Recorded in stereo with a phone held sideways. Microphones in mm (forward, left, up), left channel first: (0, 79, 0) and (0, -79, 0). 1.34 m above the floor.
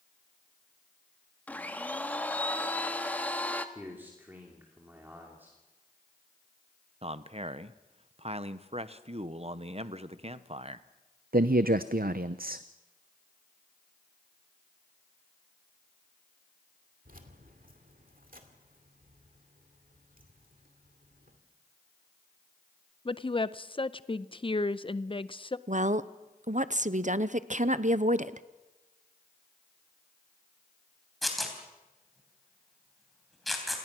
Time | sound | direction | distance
1.5 | a blender | 10° left (ahead or behind) | 1.2 m
3.8 | a man speaking | 15° right (ahead or behind) | 2.5 m
7.0 | a man speaking | 40° right (ahead or behind) | 0.9 m
11.3 | a man speaking | 75° right (ahead or behind) | 0.5 m
17.1 | keys jangling | 65° right (ahead or behind) | 2.5 m
23.1 | a woman speaking | 35° left (ahead or behind) | 0.6 m
25.7 | a woman speaking | 55° right (ahead or behind) | 0.7 m
31.2 | tearing paper | centre (ahead or behind) | 3.5 m